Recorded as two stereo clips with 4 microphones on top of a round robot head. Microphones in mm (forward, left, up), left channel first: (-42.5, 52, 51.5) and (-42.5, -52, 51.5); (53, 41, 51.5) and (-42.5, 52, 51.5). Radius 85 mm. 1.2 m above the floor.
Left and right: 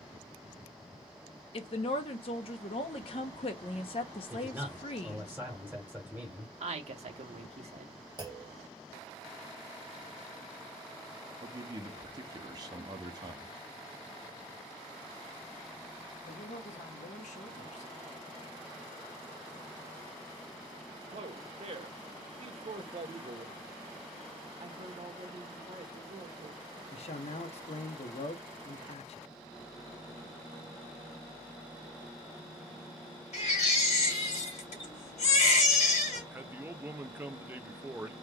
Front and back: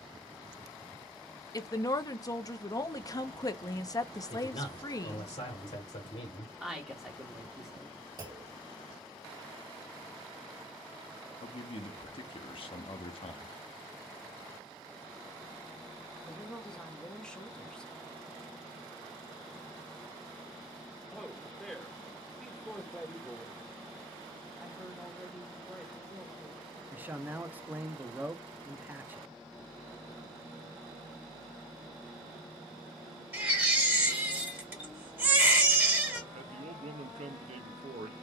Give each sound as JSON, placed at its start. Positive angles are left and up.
{"t": 1.5, "sound": "a woman speaking", "azimuth_deg": 50, "distance_m": 0.7}
{"t": 4.3, "sound": "a man speaking", "azimuth_deg": -10, "distance_m": 1.1}
{"t": 6.6, "sound": "a woman speaking", "azimuth_deg": -100, "distance_m": 1.1}
{"t": 8.2, "sound": "a clunk", "azimuth_deg": -140, "distance_m": 1.4}
{"t": 11.4, "sound": "a man speaking", "azimuth_deg": -35, "distance_m": 0.7}
{"t": 16.3, "sound": "a man speaking", "azimuth_deg": 75, "distance_m": 1.2}
{"t": 21.1, "sound": "a man speaking", "azimuth_deg": -95, "distance_m": 1.0}
{"t": 24.6, "sound": "a woman speaking", "azimuth_deg": -105, "distance_m": 1.1}
{"t": 26.9, "sound": "a man speaking", "azimuth_deg": 100, "distance_m": 0.7}
{"t": 33.3, "sound": "a baby crying", "azimuth_deg": 105, "distance_m": 2.0}
{"t": 36.3, "sound": "a man speaking", "azimuth_deg": -160, "distance_m": 0.5}